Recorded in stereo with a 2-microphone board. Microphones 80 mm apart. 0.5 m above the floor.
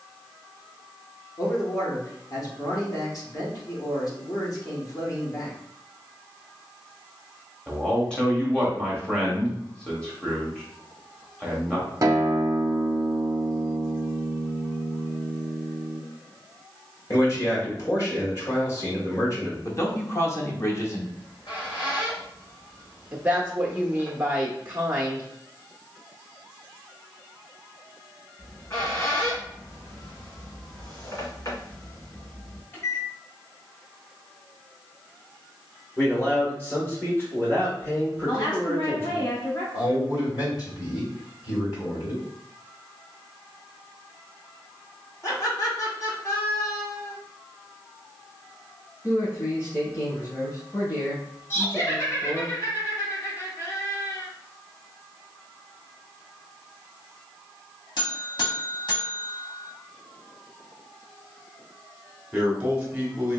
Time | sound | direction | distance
1.4 | a man speaking | 45° left (ahead or behind) | 1.3 m
7.7 | a man speaking | 10° left (ahead or behind) | 1.3 m
12.0 | a guitar | 40° right (ahead or behind) | 0.6 m
17.1 | a man speaking | 40° left (ahead or behind) | 1.4 m
19.6 | a man speaking | 35° left (ahead or behind) | 0.8 m
21.1 | a squeak | 75° left (ahead or behind) | 1.3 m
23.1 | a woman speaking | 15° right (ahead or behind) | 0.7 m
28.4 | a squeak | 45° left (ahead or behind) | 1.9 m
32.7 | a microwave | 35° left (ahead or behind) | 1.9 m
36.0 | a man speaking | 25° left (ahead or behind) | 1.3 m
38.3 | a woman speaking | 60° left (ahead or behind) | 2 m
39.7 | a man speaking | 50° left (ahead or behind) | 2 m
45.2 | laughter | 40° left (ahead or behind) | 1.4 m
49.0 | a man speaking | 40° left (ahead or behind) | 1.9 m
51.5 | laughter | 35° left (ahead or behind) | 1.1 m
58.0 | a buzzer | 65° left (ahead or behind) | 1.3 m
62.3 | a man speaking | 15° right (ahead or behind) | 1.2 m